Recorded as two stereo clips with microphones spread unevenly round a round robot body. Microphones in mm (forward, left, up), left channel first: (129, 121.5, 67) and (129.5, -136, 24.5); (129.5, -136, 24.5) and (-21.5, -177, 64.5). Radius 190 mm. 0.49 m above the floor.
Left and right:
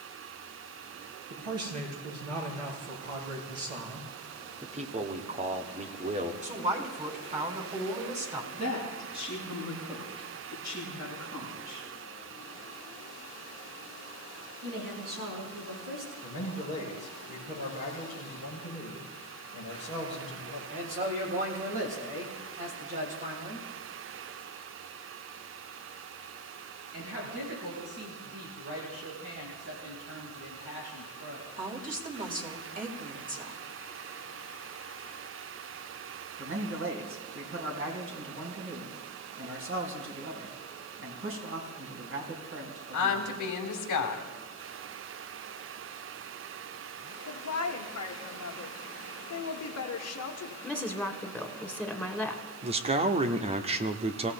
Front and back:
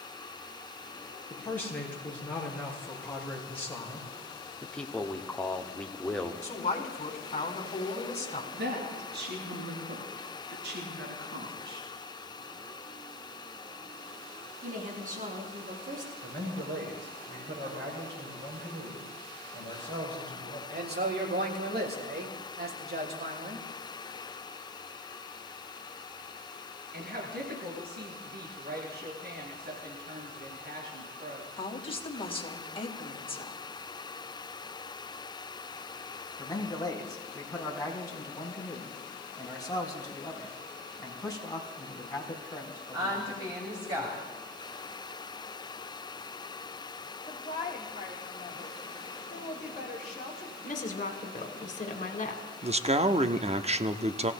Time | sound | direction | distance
1.3 | a man speaking | 65° right | 7 m
4.6 | a man speaking | 50° right | 1.5 m
6.4 | a man speaking | 30° right | 4 m
8.5 | a woman speaking | 170° right | 7.5 m
14.6 | a woman speaking | 130° right | 6.5 m
16.2 | a man speaking | 165° left | 6 m
20.7 | a man speaking | 150° right | 3 m
26.9 | a woman speaking | 150° right | 8 m
31.6 | a woman speaking | 35° right | 4 m
36.4 | a man speaking | 50° right | 4 m
42.9 | a woman speaking | 120° left | 3 m
47.3 | a woman speaking | 75° left | 1.4 m
50.6 | a woman speaking | straight ahead | 2.5 m
52.6 | a man speaking | 120° right | 1.0 m